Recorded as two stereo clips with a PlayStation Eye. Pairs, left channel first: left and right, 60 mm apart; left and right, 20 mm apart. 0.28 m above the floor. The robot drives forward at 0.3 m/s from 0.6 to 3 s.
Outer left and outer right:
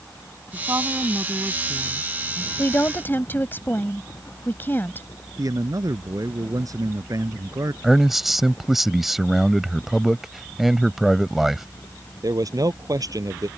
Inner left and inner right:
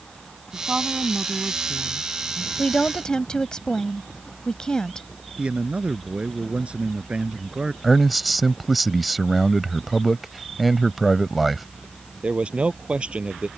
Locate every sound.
0.5 s a woman speaking: 45° right (ahead or behind); by 2.5 s 50° right (ahead or behind)
2.6 s a woman speaking: 35° left (ahead or behind)
5.4 s a man speaking: 75° right (ahead or behind)
7.8 s a man speaking: 5° right (ahead or behind)
12.2 s a man speaking: 75° right (ahead or behind)